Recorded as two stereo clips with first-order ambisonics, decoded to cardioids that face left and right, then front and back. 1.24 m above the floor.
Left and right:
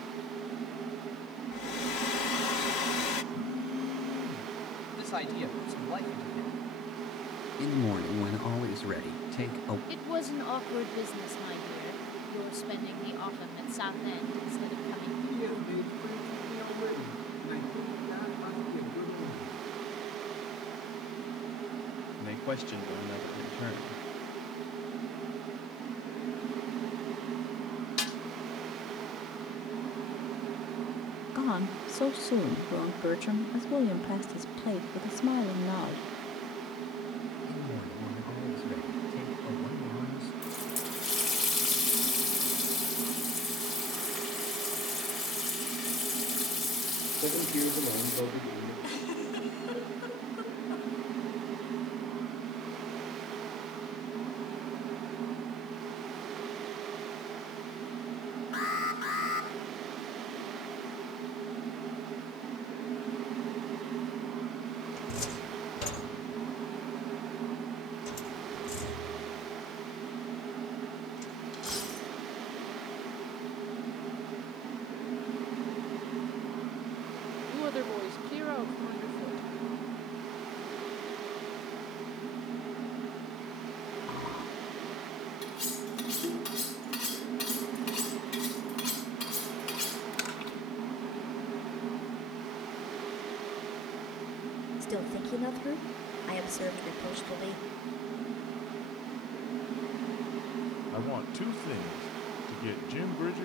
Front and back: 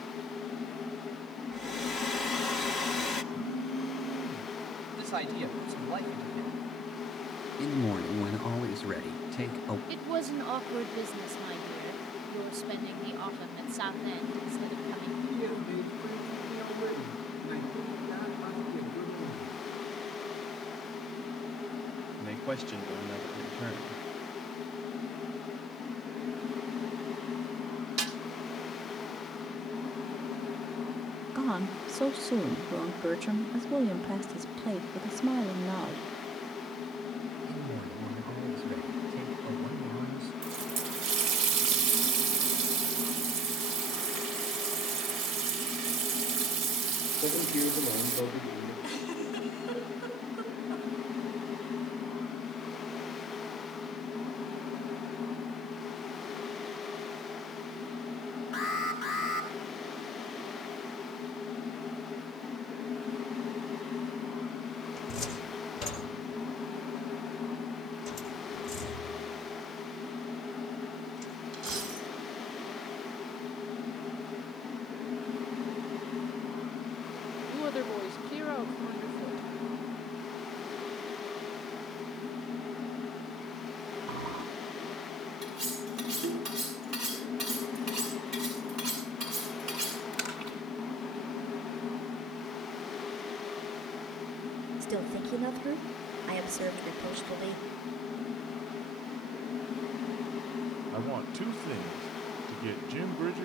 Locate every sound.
1.5 s a hair dryer: 75° left, 1.1 m
3.3 s a phone buzzing: 75° left, 1.4 m
4.9 s a man speaking: 130° left, 4 m
7.6 s a man speaking: 60° left, 0.5 m
9.9 s a woman speaking: 135° left, 0.5 m
15.2 s a man speaking: 55° left, 4.5 m
22.2 s a man speaking: 90° left, 0.8 m
28.0 s a snare drum: 120° left, 2 m
31.4 s a woman speaking: 95° left, 0.6 m
37.5 s a man speaking: 130° left, 2 m
40.4 s a running tap: 145° left, 1.3 m
47.2 s a man speaking: 50° left, 4.5 m
48.8 s a giggle: 60° left, 6 m
58.5 s an alarm: 55° left, 6.5 m
65.0 s a cupboard door: 70° left, 4.5 m
71.5 s a dropped coin: 140° left, 2.5 m
77.5 s a woman speaking: 55° right, 0.5 m
84.1 s a sliding door: 135° left, 7.5 m
85.4 s cutlery clinking: 110° left, 8 m
90.1 s a splash: 105° left, 8.5 m
94.8 s a woman speaking: 145° left, 4 m
100.9 s a man speaking: 130° left, 0.6 m